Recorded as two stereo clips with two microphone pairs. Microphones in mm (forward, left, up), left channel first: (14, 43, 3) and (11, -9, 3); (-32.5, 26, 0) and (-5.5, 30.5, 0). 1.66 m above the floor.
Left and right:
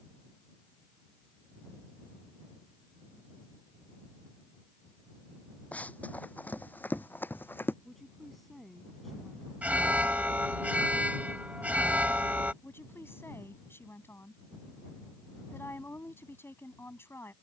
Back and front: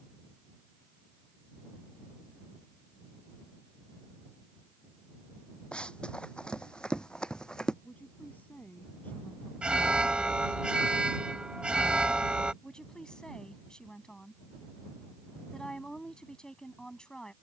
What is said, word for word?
Would you please say she went on? Would you please say, she went on, that I am only to be taken on trial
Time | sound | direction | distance
5.7 | running footsteps | 145° left | ?
7.8 | a woman speaking | 175° left | ?
9.6 | an alarm | 35° right | ?
12.6 | a woman speaking | 130° left | ?